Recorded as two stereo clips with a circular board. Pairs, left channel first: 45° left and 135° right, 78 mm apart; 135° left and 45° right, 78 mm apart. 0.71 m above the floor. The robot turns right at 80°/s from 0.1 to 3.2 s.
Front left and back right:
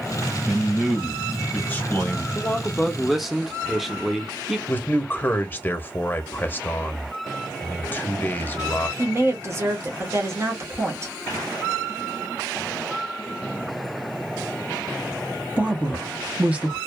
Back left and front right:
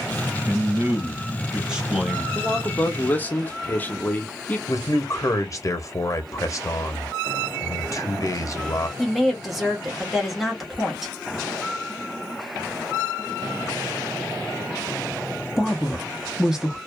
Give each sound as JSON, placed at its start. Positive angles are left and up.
{"t": 0.5, "sound": "a man speaking", "azimuth_deg": -85, "distance_m": 1.0}
{"t": 2.4, "sound": "a man speaking", "azimuth_deg": 70, "distance_m": 0.6}
{"t": 4.7, "sound": "a man speaking", "azimuth_deg": 105, "distance_m": 0.7}
{"t": 9.0, "sound": "a woman speaking", "azimuth_deg": -130, "distance_m": 1.0}
{"t": 15.6, "sound": "a woman speaking", "azimuth_deg": -105, "distance_m": 0.7}